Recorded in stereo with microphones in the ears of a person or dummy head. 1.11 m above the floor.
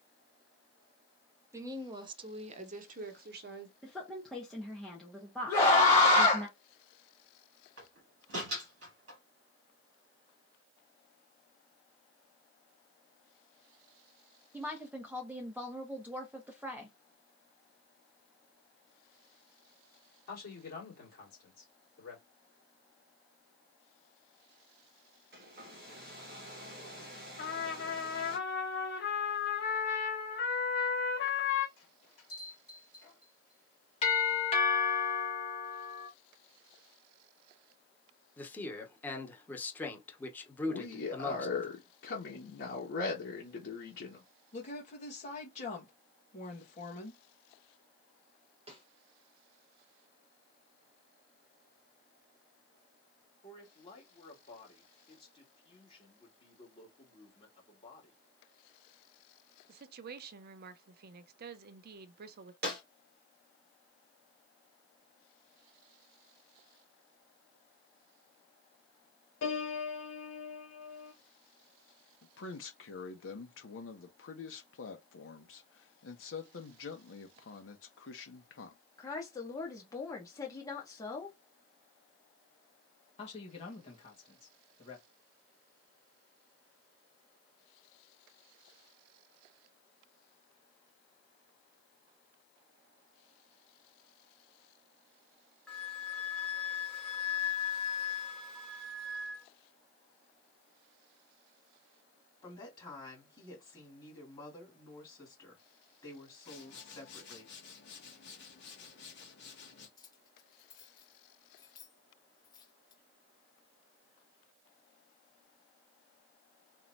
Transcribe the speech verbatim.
Singing lustily as if to exercise. The footman placed in her hand a little box. He might have been called the invulnerable dwarf of the fray. How shall you get on with him, Constance? The rep. The fear and restraint which brooded we amongst them. We are coming now rather into the region. Look out for the side jump, warned the foreman. For if light were a body, its diffusion would be the local movement of a body. The situation, remarked the Phoenix, does indeed bristle with... Prince carried them to one of the prettiest platforms and set them gently upon its cushioned top. Christ the Lord is born, said he not so? How shall you get on with him, Constance? The rep. From that time, he had seen neither mother nor sister. They were sold separately.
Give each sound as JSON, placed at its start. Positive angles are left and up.
{"t": 1.5, "sound": "a woman speaking", "side_deg": -20, "distance_m": 1.0}
{"t": 3.8, "sound": "a woman speaking", "side_deg": 10, "distance_m": 1.1}
{"t": 5.5, "sound": "a scream", "side_deg": 25, "distance_m": 2.5}
{"t": 7.8, "sound": "a door slam", "side_deg": -60, "distance_m": 1.7}
{"t": 14.5, "sound": "a woman speaking", "side_deg": -5, "distance_m": 1.2}
{"t": 20.3, "sound": "a man speaking", "side_deg": 60, "distance_m": 2.5}
{"t": 25.3, "sound": "a hair dryer", "side_deg": -45, "distance_m": 1.2}
{"t": 27.4, "sound": "a trumpet", "side_deg": 70, "distance_m": 2.5}
{"t": 31.8, "sound": "a bell", "side_deg": 70, "distance_m": 2.0}
{"t": 34.0, "sound": "a doorbell", "side_deg": 40, "distance_m": 1.4}
{"t": 38.4, "sound": "a man speaking", "side_deg": 10, "distance_m": 1.0}
{"t": 40.7, "sound": "a man speaking", "side_deg": 60, "distance_m": 1.3}
{"t": 44.5, "sound": "a woman speaking", "side_deg": 45, "distance_m": 1.5}
{"t": 48.7, "sound": "a snare drum", "side_deg": -25, "distance_m": 0.9}
{"t": 53.4, "sound": "a man speaking", "side_deg": 35, "distance_m": 2.5}
{"t": 59.7, "sound": "a woman speaking", "side_deg": -65, "distance_m": 0.6}
{"t": 62.6, "sound": "a snare drum", "side_deg": -45, "distance_m": 1.3}
{"t": 69.4, "sound": "a piano", "side_deg": 70, "distance_m": 1.3}
{"t": 72.2, "sound": "a man speaking", "side_deg": 65, "distance_m": 1.0}
{"t": 79.0, "sound": "a woman speaking", "side_deg": 25, "distance_m": 1.3}
{"t": 83.2, "sound": "a man speaking", "side_deg": 35, "distance_m": 1.7}
{"t": 95.7, "sound": "a flute", "side_deg": 10, "distance_m": 0.9}
{"t": 102.4, "sound": "a woman speaking", "side_deg": 30, "distance_m": 3.0}
{"t": 106.5, "sound": "a whoosh", "side_deg": 65, "distance_m": 1.4}
{"t": 110.0, "sound": "keys jangling", "side_deg": 30, "distance_m": 0.6}